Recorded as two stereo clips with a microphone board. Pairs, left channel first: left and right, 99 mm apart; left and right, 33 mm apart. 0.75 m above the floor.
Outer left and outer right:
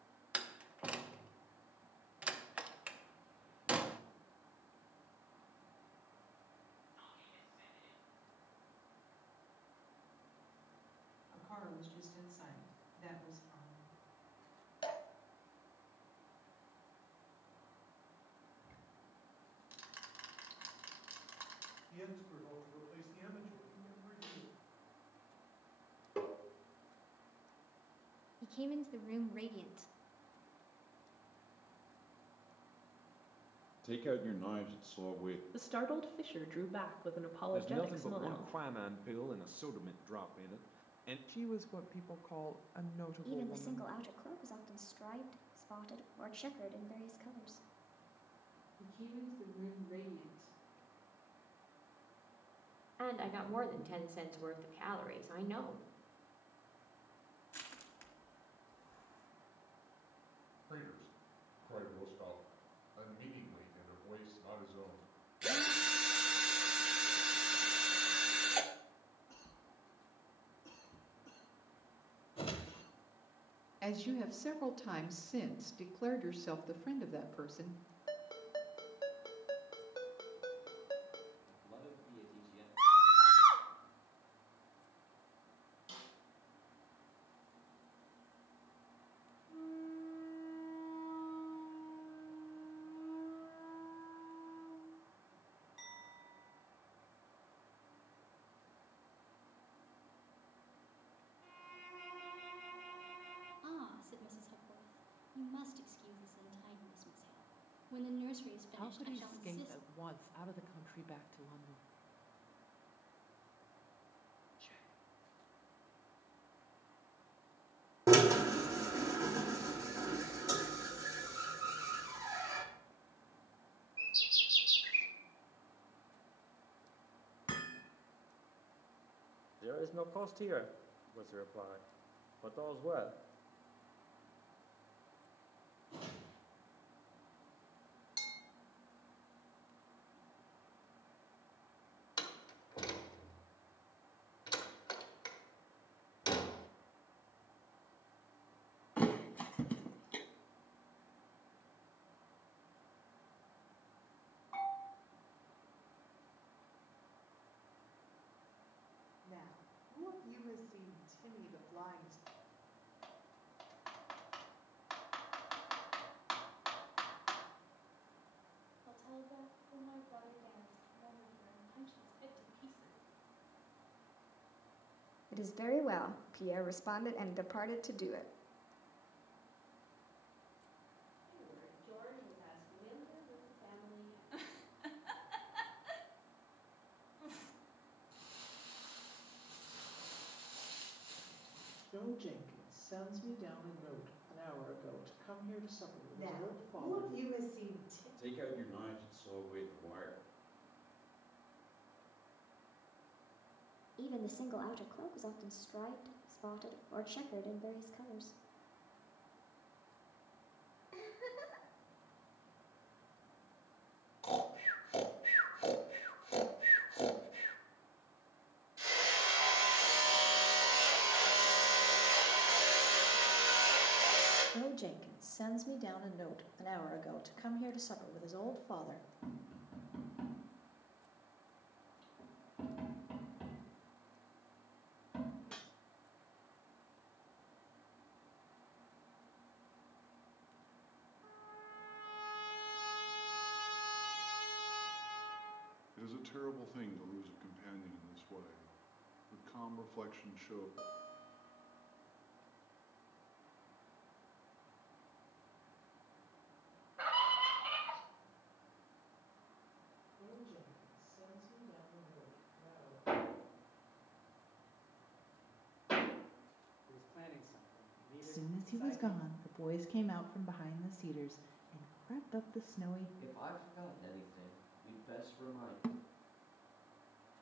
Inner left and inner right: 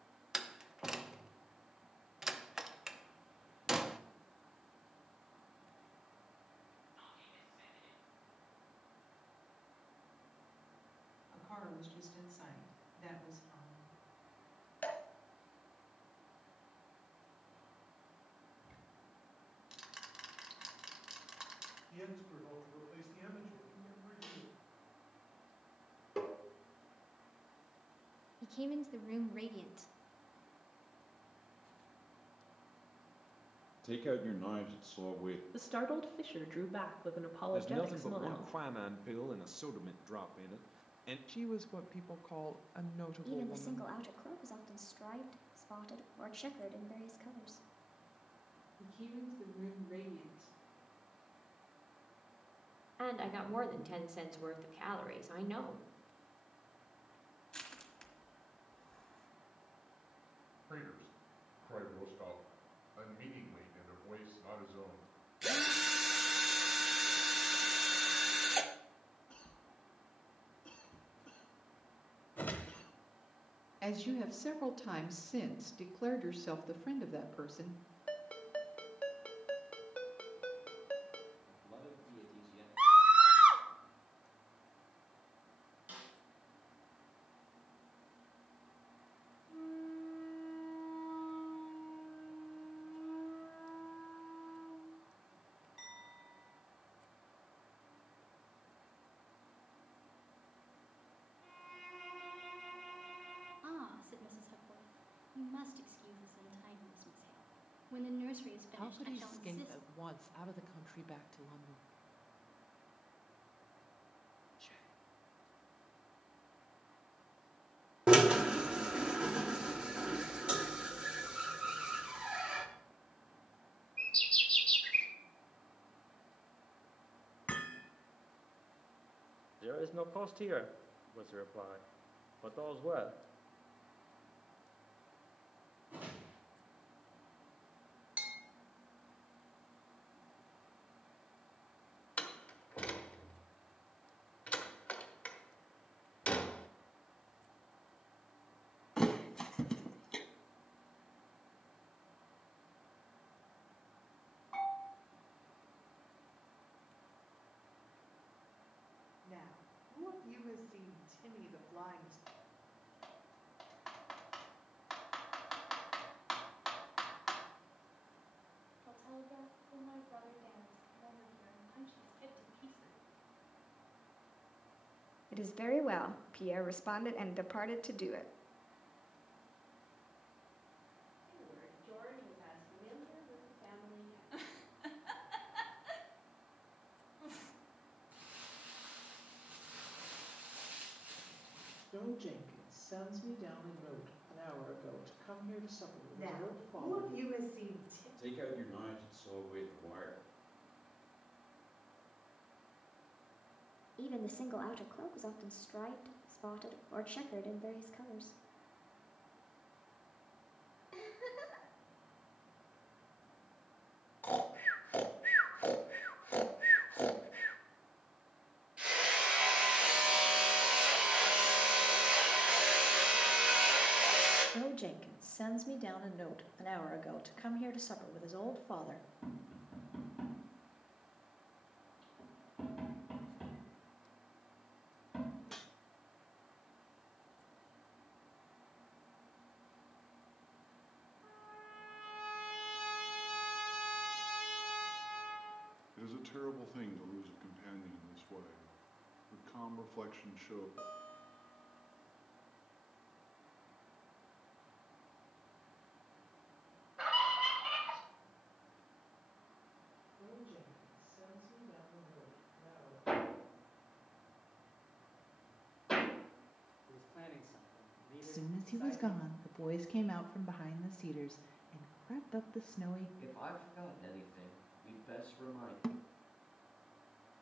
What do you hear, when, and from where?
0.3 s a door slam: 15° right (ahead or behind), 0.6 m
7.0 s whispering: 20° right (ahead or behind), 1.3 m
11.3 s a woman speaking: 10° right (ahead or behind), 7 m
14.8 s dripping: 55° left (ahead or behind), 1.3 m
18.6 s ticking: 20° right (ahead or behind), 1.3 m
21.9 s a man speaking: 10° right (ahead or behind), 4 m
24.2 s a snare drum: 15° left (ahead or behind), 2.5 m
26.2 s tapping: 10° right (ahead or behind), 2.5 m
28.4 s a woman speaking: 10° right (ahead or behind), 0.9 m
33.8 s a man speaking: 10° left (ahead or behind), 0.6 m
35.5 s a woman speaking: 5° right (ahead or behind), 0.9 m
37.5 s a man speaking: 15° right (ahead or behind), 0.5 m
41.3 s a woman speaking: 25° left (ahead or behind), 0.5 m
43.2 s a woman speaking: 10° left (ahead or behind), 1.2 m
48.8 s a woman speaking: 50° right (ahead or behind), 2 m
53.0 s a woman speaking: 15° right (ahead or behind), 1.6 m
57.5 s crushing: 20° left (ahead or behind), 1.6 m
60.7 s a man speaking: 70° right (ahead or behind), 3 m
65.4 s a drill: 10° right (ahead or behind), 1.0 m
69.3 s a cough: 30° left (ahead or behind), 0.9 m
72.4 s a whoosh: 70° left (ahead or behind), 0.9 m
73.8 s a woman speaking: centre (ahead or behind), 1.2 m
78.1 s a ringtone: 45° left (ahead or behind), 0.7 m
81.5 s a man speaking: 5° left (ahead or behind), 1.7 m
82.8 s a scream: 40° right (ahead or behind), 1.1 m
85.9 s a snare drum: 65° right (ahead or behind), 3.5 m
89.5 s a flute: 25° left (ahead or behind), 3 m
95.8 s a clink: 5° right (ahead or behind), 4 m
101.4 s a violin: centre (ahead or behind), 2 m
103.6 s a woman speaking: 60° right (ahead or behind), 1.4 m
108.8 s a woman speaking: 20° left (ahead or behind), 0.7 m
114.6 s whispering: 10° left (ahead or behind), 0.7 m
118.1 s a drill: 30° right (ahead or behind), 1.2 m
124.0 s a bird: 30° left (ahead or behind), 1.1 m
127.5 s hammering: 50° left (ahead or behind), 1.5 m
129.6 s a man speaking: 35° right (ahead or behind), 0.6 m
135.9 s a whoosh: 70° right (ahead or behind), 5 m
138.2 s a bell: 45° right (ahead or behind), 1.1 m
142.2 s a door slam: 45° left (ahead or behind), 0.9 m
149.0 s a thud: 15° left (ahead or behind), 0.7 m
154.5 s a bell: 15° left (ahead or behind), 5 m
159.2 s a woman speaking: 40° right (ahead or behind), 2 m
162.3 s typing on a keyboard: centre (ahead or behind), 2 m
168.8 s a woman speaking: 55° right (ahead or behind), 3.5 m
175.3 s a woman speaking: 35° left (ahead or behind), 0.8 m
181.3 s a woman speaking: 80° right, 5 m
184.3 s a giggle: 5° right (ahead or behind), 1.7 m
188.1 s crumpling: 60° right (ahead or behind), 3 m
191.9 s a woman speaking: 5° right (ahead or behind), 1.8 m
196.1 s a woman speaking: 85° right, 6 m
198.2 s a man speaking: 5° left (ahead or behind), 2 m
204.0 s a woman speaking: 45° left (ahead or behind), 1.1 m
210.9 s a giggle: 20° left (ahead or behind), 2.5 m
214.2 s snoring: 80° left, 0.8 m
218.8 s hammering: 35° right (ahead or behind), 5 m
224.5 s a woman speaking: 40° left (ahead or behind), 1.0 m
229.2 s tapping: 5° right (ahead or behind), 5 m
235.4 s a whoosh: 10° left (ahead or behind), 0.7 m
241.2 s a trumpet: 20° right (ahead or behind), 7 m
246.0 s a man speaking: centre (ahead or behind), 1.2 m
250.8 s a guitar: 50° left (ahead or behind), 1.5 m
257.0 s a scream: 20° right (ahead or behind), 3.5 m
260.2 s a woman speaking: 65° right (ahead or behind), 5.5 m
263.1 s hammering: 5° left (ahead or behind), 5.5 m
266.9 s a man speaking: 30° left (ahead or behind), 1.4 m
268.2 s a woman speaking: 25° left (ahead or behind), 0.7 m
273.2 s a man speaking: 35° left (ahead or behind), 1.9 m
275.8 s a thud: 15° left (ahead or behind), 0.6 m